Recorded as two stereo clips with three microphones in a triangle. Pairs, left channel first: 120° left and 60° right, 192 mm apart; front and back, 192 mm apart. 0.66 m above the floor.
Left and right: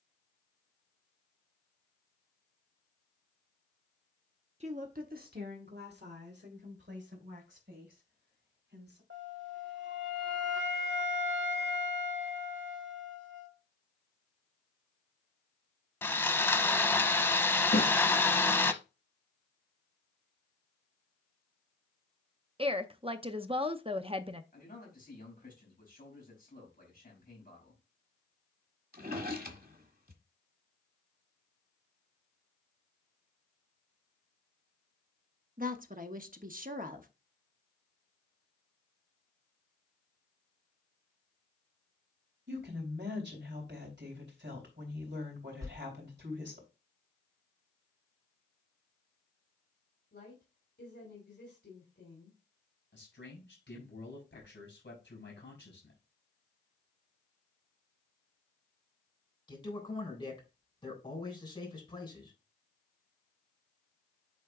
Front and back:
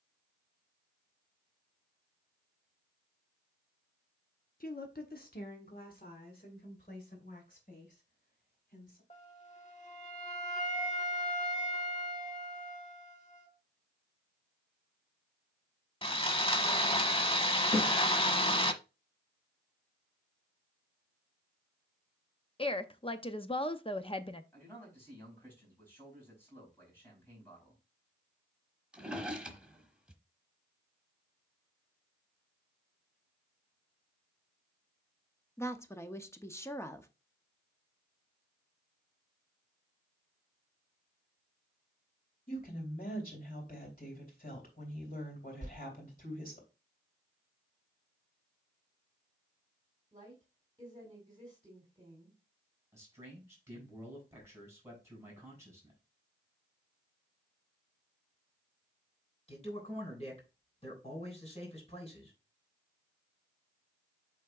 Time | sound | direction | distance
4.6 | a woman speaking | 15° right | 0.7 m
9.1 | a flute | 50° right | 1.3 m
16.0 | sawing | 45° left | 0.6 m
17.7 | a snare drum | 80° left | 4 m
22.6 | a woman speaking | 30° right | 0.6 m
24.5 | a man speaking | 80° left | 4 m
28.9 | a drawer | 95° right | 1.2 m
35.6 | a woman speaking | 70° right | 0.8 m
42.5 | a woman speaking | 40° right | 3.5 m
45.6 | a whoosh | 135° right | 0.9 m
50.1 | a woman speaking | 115° left | 2.5 m
52.9 | a man speaking | 105° left | 4 m
59.5 | a man speaking | 55° left | 3.5 m